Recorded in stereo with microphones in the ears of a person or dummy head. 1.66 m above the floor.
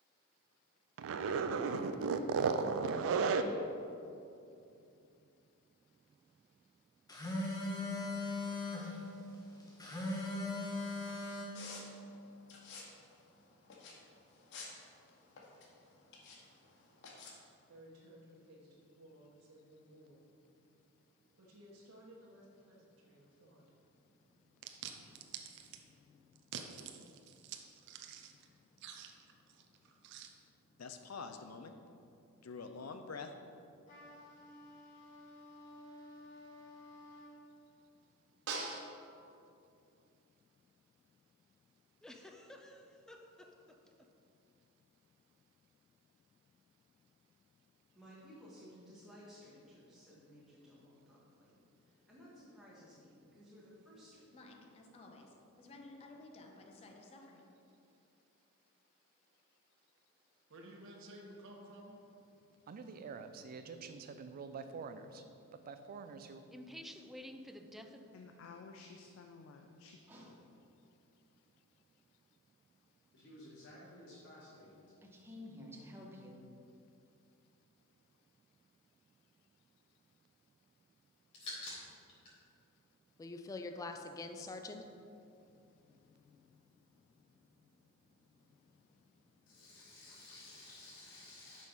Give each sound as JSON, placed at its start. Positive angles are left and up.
{"t": 1.0, "sound": "a zipper", "side_deg": -70, "distance_m": 0.5}
{"t": 7.1, "sound": "a phone buzzing", "side_deg": 20, "distance_m": 1.3}
{"t": 11.6, "sound": "a squeak", "side_deg": 65, "distance_m": 1.8}
{"t": 17.7, "sound": "a woman speaking", "side_deg": -85, "distance_m": 1.6}
{"t": 24.6, "sound": "chewing", "side_deg": -70, "distance_m": 0.9}
{"t": 30.8, "sound": "a man speaking", "side_deg": 80, "distance_m": 0.8}
{"t": 33.9, "sound": "a trumpet", "side_deg": 45, "distance_m": 3.5}
{"t": 38.5, "sound": "a snare drum", "side_deg": -70, "distance_m": 1.7}
{"t": 42.0, "sound": "a giggle", "side_deg": 5, "distance_m": 0.7}
{"t": 48.0, "sound": "a woman speaking", "side_deg": 0, "distance_m": 2.0}
{"t": 54.3, "sound": "a woman speaking", "side_deg": 35, "distance_m": 1.5}
{"t": 60.5, "sound": "a man speaking", "side_deg": -75, "distance_m": 1.6}
{"t": 62.7, "sound": "a man speaking", "side_deg": -45, "distance_m": 0.6}
{"t": 66.5, "sound": "a woman speaking", "side_deg": 0, "distance_m": 0.7}
{"t": 68.1, "sound": "a woman speaking", "side_deg": 75, "distance_m": 0.6}
{"t": 70.1, "sound": "a thud", "side_deg": -15, "distance_m": 1.9}
{"t": 73.1, "sound": "a man speaking", "side_deg": 65, "distance_m": 3.5}
{"t": 75.0, "sound": "a woman speaking", "side_deg": -15, "distance_m": 1.8}
{"t": 81.3, "sound": "a crack", "side_deg": 35, "distance_m": 3.5}
{"t": 83.2, "sound": "a woman speaking", "side_deg": 20, "distance_m": 0.6}
{"t": 89.5, "sound": "a running tap", "side_deg": 70, "distance_m": 2.5}